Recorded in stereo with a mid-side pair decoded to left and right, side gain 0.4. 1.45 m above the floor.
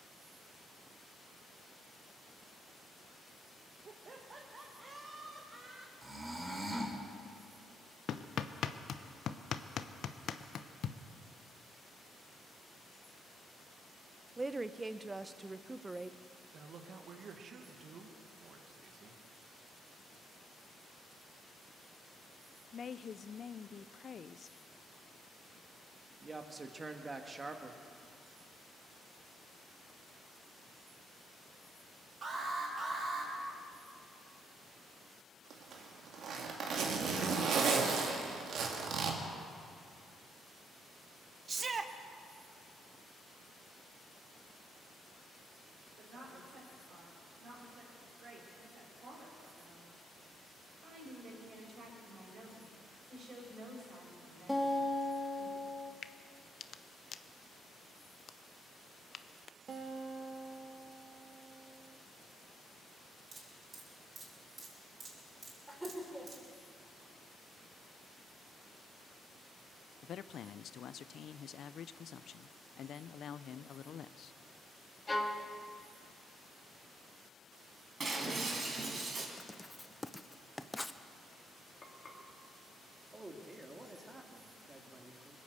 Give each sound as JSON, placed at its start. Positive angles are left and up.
{"t": 3.9, "sound": "laughter", "azimuth_deg": -45, "distance_m": 1.4}
{"t": 6.0, "sound": "snoring", "azimuth_deg": -20, "distance_m": 2.5}
{"t": 8.1, "sound": "hammering", "azimuth_deg": 65, "distance_m": 0.7}
{"t": 14.4, "sound": "a woman speaking", "azimuth_deg": -25, "distance_m": 0.8}
{"t": 16.5, "sound": "a man speaking", "azimuth_deg": -60, "distance_m": 2.0}
{"t": 22.7, "sound": "a woman speaking", "azimuth_deg": 50, "distance_m": 0.5}
{"t": 26.2, "sound": "a woman speaking", "azimuth_deg": -30, "distance_m": 1.7}
{"t": 32.2, "sound": "an alarm", "azimuth_deg": -45, "distance_m": 6.0}
{"t": 35.5, "sound": "a zipper", "azimuth_deg": -70, "distance_m": 2.0}
{"t": 41.5, "sound": "a shout", "azimuth_deg": -40, "distance_m": 1.3}
{"t": 46.0, "sound": "a woman speaking", "azimuth_deg": -65, "distance_m": 4.0}
{"t": 50.8, "sound": "a woman speaking", "azimuth_deg": -50, "distance_m": 6.5}
{"t": 54.5, "sound": "a guitar", "azimuth_deg": 0, "distance_m": 2.0}
{"t": 56.0, "sound": "a crack", "azimuth_deg": 55, "distance_m": 0.7}
{"t": 59.7, "sound": "a guitar", "azimuth_deg": -50, "distance_m": 1.2}
{"t": 63.3, "sound": "dripping", "azimuth_deg": -45, "distance_m": 6.0}
{"t": 65.7, "sound": "laughter", "azimuth_deg": -10, "distance_m": 4.0}
{"t": 70.0, "sound": "a man speaking", "azimuth_deg": 65, "distance_m": 0.5}
{"t": 75.1, "sound": "a violin", "azimuth_deg": 20, "distance_m": 1.6}
{"t": 78.0, "sound": "breaking glass", "azimuth_deg": -45, "distance_m": 3.5}
{"t": 79.4, "sound": "writing", "azimuth_deg": 10, "distance_m": 0.7}
{"t": 81.8, "sound": "frying", "azimuth_deg": 30, "distance_m": 3.5}
{"t": 83.1, "sound": "a man speaking", "azimuth_deg": -25, "distance_m": 2.5}